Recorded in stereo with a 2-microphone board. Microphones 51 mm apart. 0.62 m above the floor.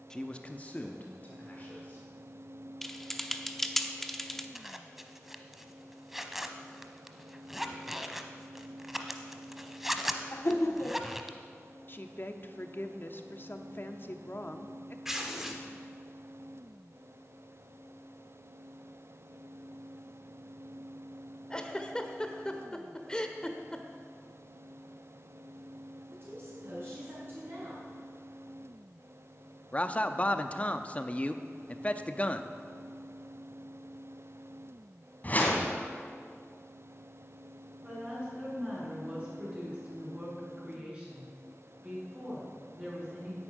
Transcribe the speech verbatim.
She was consumed to ashes. She begged forgiveness for some fancied wrong. Rouse out Bob and Tom, some of you, and fetch the gun. But as no matter was produced in the work of creation, before there was any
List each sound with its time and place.
0.1 s a man speaking: 10° left (ahead or behind), 0.8 m; by 2.0 s 30° left (ahead or behind), 2 m
2.8 s typing on a keyboard: 5° left (ahead or behind), 0.7 m
4.5 s a zipper: 5° right (ahead or behind), 0.9 m
10.3 s laughter: 60° left (ahead or behind), 1.1 m
11.9 s a woman speaking: 45° left (ahead or behind), 0.9 m
15.1 s tearing paper: 5° right (ahead or behind), 1.4 m
21.5 s a giggle: 15° left (ahead or behind), 1.0 m
26.1 s a woman speaking: 50° right (ahead or behind), 5 m
29.7 s a man speaking: 25° left (ahead or behind), 0.6 m
35.2 s a whoosh: 35° left (ahead or behind), 2 m
37.8 s a woman speaking: 25° right (ahead or behind), 6 m